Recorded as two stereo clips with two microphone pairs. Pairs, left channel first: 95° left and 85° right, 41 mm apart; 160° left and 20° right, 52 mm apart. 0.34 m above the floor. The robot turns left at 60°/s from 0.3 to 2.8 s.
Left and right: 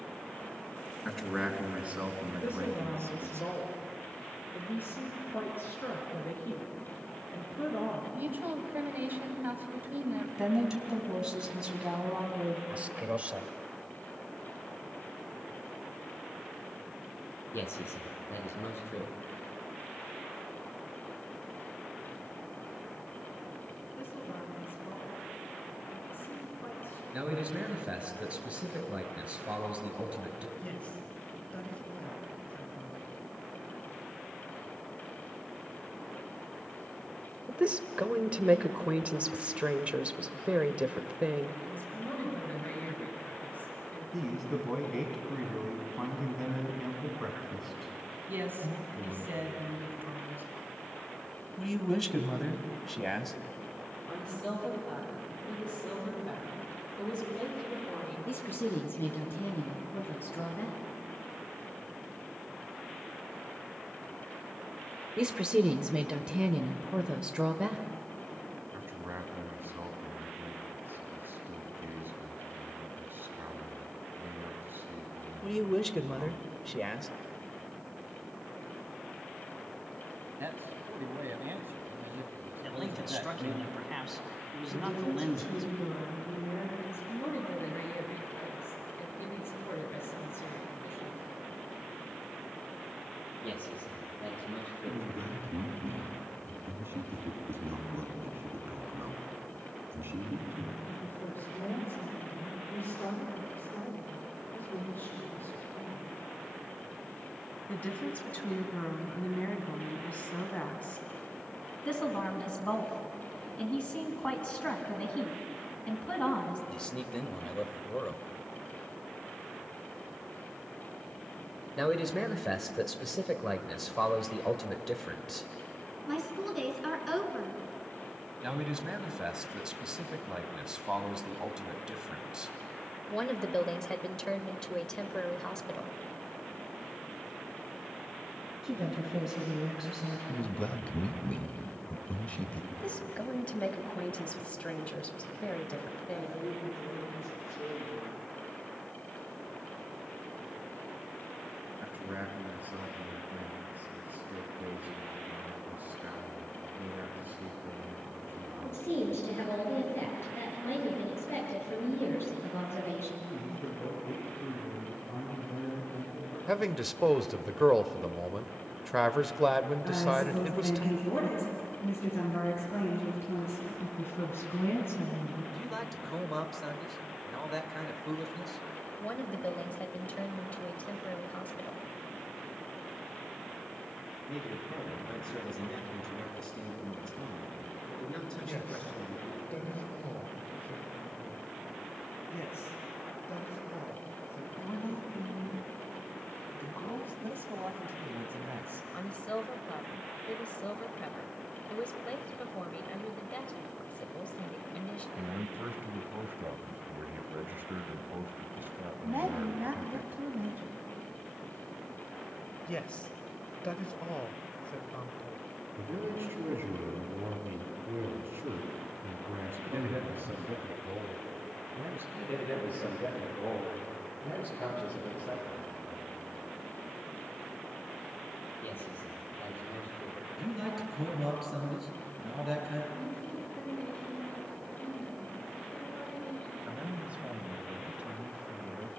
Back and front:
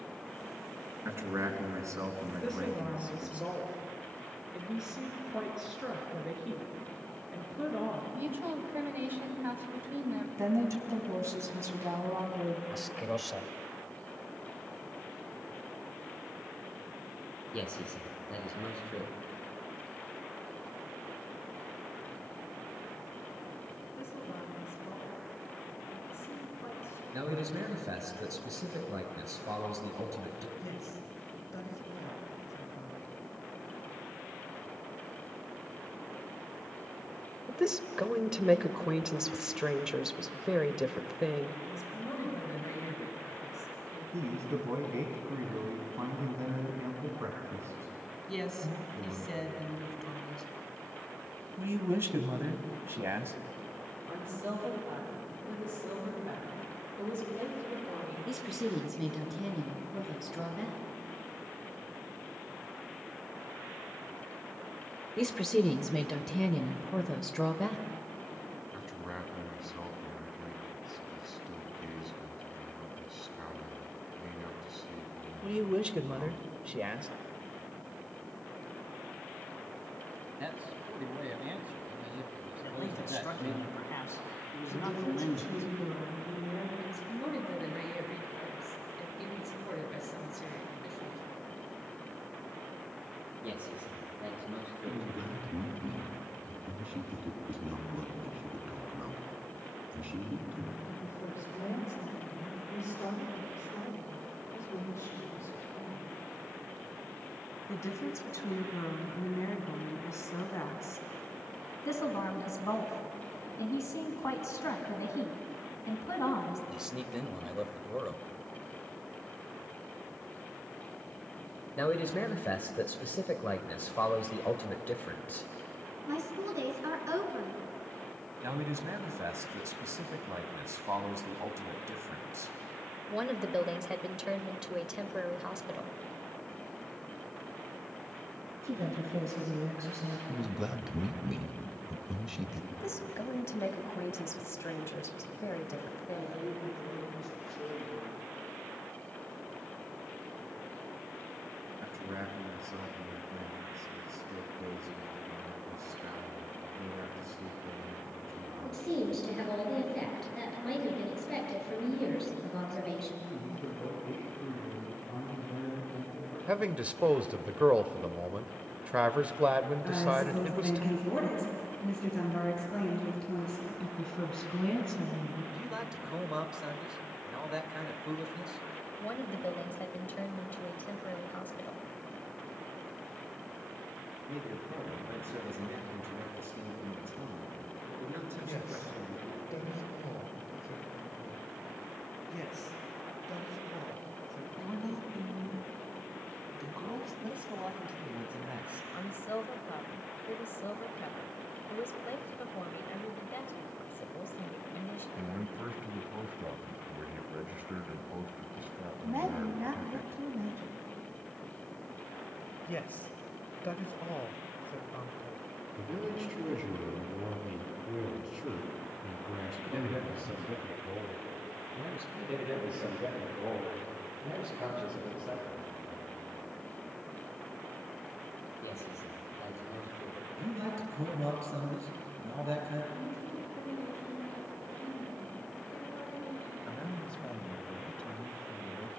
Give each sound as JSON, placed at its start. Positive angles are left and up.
{"t": 1.1, "sound": "a man speaking", "azimuth_deg": 25, "distance_m": 3.5}
{"t": 2.4, "sound": "a woman speaking", "azimuth_deg": 85, "distance_m": 5.0}
{"t": 8.1, "sound": "a woman speaking", "azimuth_deg": -60, "distance_m": 2.0}
{"t": 10.4, "sound": "a woman speaking", "azimuth_deg": -15, "distance_m": 3.0}
{"t": 12.7, "sound": "a man speaking", "azimuth_deg": -110, "distance_m": 1.2}
{"t": 17.5, "sound": "a man speaking", "azimuth_deg": 90, "distance_m": 3.5}
{"t": 24.0, "sound": "a woman speaking", "azimuth_deg": 125, "distance_m": 4.0}
{"t": 27.1, "sound": "a man speaking", "azimuth_deg": -25, "distance_m": 4.5}
{"t": 30.6, "sound": "a man speaking", "azimuth_deg": 150, "distance_m": 4.5}
{"t": 37.5, "sound": "a woman speaking", "azimuth_deg": -80, "distance_m": 1.0}
{"t": 41.6, "sound": "a woman speaking", "azimuth_deg": 140, "distance_m": 6.0}
{"t": 44.1, "sound": "a man speaking", "azimuth_deg": 5, "distance_m": 3.0}
{"t": 48.3, "sound": "a woman speaking", "azimuth_deg": -115, "distance_m": 2.5}
{"t": 51.6, "sound": "a man speaking", "azimuth_deg": 10, "distance_m": 1.6}
{"t": 54.1, "sound": "a woman speaking", "azimuth_deg": 30, "distance_m": 9.5}
{"t": 58.2, "sound": "a woman speaking", "azimuth_deg": 65, "distance_m": 4.0}
{"t": 65.2, "sound": "a woman speaking", "azimuth_deg": -120, "distance_m": 0.9}
{"t": 68.7, "sound": "a man speaking", "azimuth_deg": -100, "distance_m": 2.5}
{"t": 75.4, "sound": "a man speaking", "azimuth_deg": 25, "distance_m": 0.9}
{"t": 80.4, "sound": "a man speaking", "azimuth_deg": -75, "distance_m": 2.5}
{"t": 82.6, "sound": "a man speaking", "azimuth_deg": -170, "distance_m": 2.5}
{"t": 84.7, "sound": "a woman speaking", "azimuth_deg": 75, "distance_m": 10.0}
{"t": 86.8, "sound": "a woman speaking", "azimuth_deg": 70, "distance_m": 6.0}
{"t": 93.4, "sound": "a man speaking", "azimuth_deg": 40, "distance_m": 6.0}
{"t": 94.9, "sound": "a man speaking", "azimuth_deg": -75, "distance_m": 4.0}
{"t": 100.8, "sound": "a woman speaking", "azimuth_deg": 125, "distance_m": 10.0}
{"t": 107.7, "sound": "a woman speaking", "azimuth_deg": 140, "distance_m": 3.0}
{"t": 111.8, "sound": "a woman speaking", "azimuth_deg": 145, "distance_m": 3.5}
{"t": 116.7, "sound": "a man speaking", "azimuth_deg": 45, "distance_m": 1.2}
{"t": 121.8, "sound": "a man speaking", "azimuth_deg": 175, "distance_m": 1.1}
{"t": 126.1, "sound": "a woman speaking", "azimuth_deg": 5, "distance_m": 3.5}
{"t": 128.4, "sound": "a man speaking", "azimuth_deg": -15, "distance_m": 2.0}
{"t": 133.1, "sound": "a woman speaking", "azimuth_deg": 40, "distance_m": 1.0}
{"t": 138.6, "sound": "a woman speaking", "azimuth_deg": -5, "distance_m": 4.0}
{"t": 140.3, "sound": "a man speaking", "azimuth_deg": 55, "distance_m": 1.3}
{"t": 142.7, "sound": "a woman speaking", "azimuth_deg": 145, "distance_m": 1.6}
{"t": 146.1, "sound": "a man speaking", "azimuth_deg": 80, "distance_m": 9.0}
{"t": 151.8, "sound": "a man speaking", "azimuth_deg": -30, "distance_m": 3.5}
{"t": 158.6, "sound": "a woman speaking", "azimuth_deg": 80, "distance_m": 7.0}
{"t": 163.2, "sound": "a man speaking", "azimuth_deg": 105, "distance_m": 8.5}
{"t": 166.5, "sound": "a man speaking", "azimuth_deg": 0, "distance_m": 0.9}
{"t": 169.8, "sound": "a woman speaking", "azimuth_deg": 85, "distance_m": 5.0}
{"t": 173.8, "sound": "a woman speaking", "azimuth_deg": 85, "distance_m": 4.0}
{"t": 175.5, "sound": "a man speaking", "azimuth_deg": 20, "distance_m": 1.5}
{"t": 179.0, "sound": "a woman speaking", "azimuth_deg": 125, "distance_m": 1.7}
{"t": 184.3, "sound": "a man speaking", "azimuth_deg": 25, "distance_m": 5.5}
{"t": 188.4, "sound": "a man speaking", "azimuth_deg": 140, "distance_m": 5.5}
{"t": 192.3, "sound": "a man speaking", "azimuth_deg": 75, "distance_m": 5.5}
{"t": 194.6, "sound": "a woman speaking", "azimuth_deg": 65, "distance_m": 3.0}
{"t": 197.2, "sound": "a man speaking", "azimuth_deg": -80, "distance_m": 1.7}
{"t": 198.9, "sound": "a woman speaking", "azimuth_deg": 135, "distance_m": 1.3}
{"t": 205.2, "sound": "a man speaking", "azimuth_deg": -70, "distance_m": 1.4}
{"t": 209.0, "sound": "a woman speaking", "azimuth_deg": -55, "distance_m": 1.8}
{"t": 212.7, "sound": "a man speaking", "azimuth_deg": 130, "distance_m": 1.3}
{"t": 215.8, "sound": "a man speaking", "azimuth_deg": -100, "distance_m": 3.0}
{"t": 219.6, "sound": "a man speaking", "azimuth_deg": -70, "distance_m": 2.0}
{"t": 222.2, "sound": "a man speaking", "azimuth_deg": 50, "distance_m": 8.0}
{"t": 228.6, "sound": "a man speaking", "azimuth_deg": 125, "distance_m": 9.5}
{"t": 230.4, "sound": "a man speaking", "azimuth_deg": 0, "distance_m": 7.0}
{"t": 232.9, "sound": "a woman speaking", "azimuth_deg": 140, "distance_m": 5.0}
{"t": 236.7, "sound": "a man speaking", "azimuth_deg": -135, "distance_m": 2.0}